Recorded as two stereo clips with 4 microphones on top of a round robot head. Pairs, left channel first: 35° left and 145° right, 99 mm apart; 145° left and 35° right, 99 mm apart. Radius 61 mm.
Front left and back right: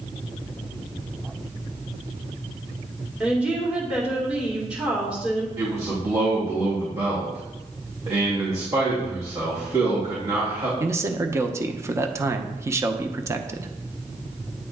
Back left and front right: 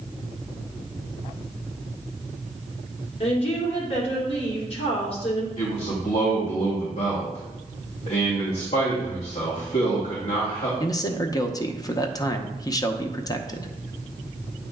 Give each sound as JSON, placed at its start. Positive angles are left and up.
{"t": 3.2, "sound": "a woman speaking", "azimuth_deg": 135, "distance_m": 2.0}
{"t": 5.6, "sound": "a man speaking", "azimuth_deg": 165, "distance_m": 2.5}
{"t": 10.8, "sound": "a man speaking", "azimuth_deg": 170, "distance_m": 0.7}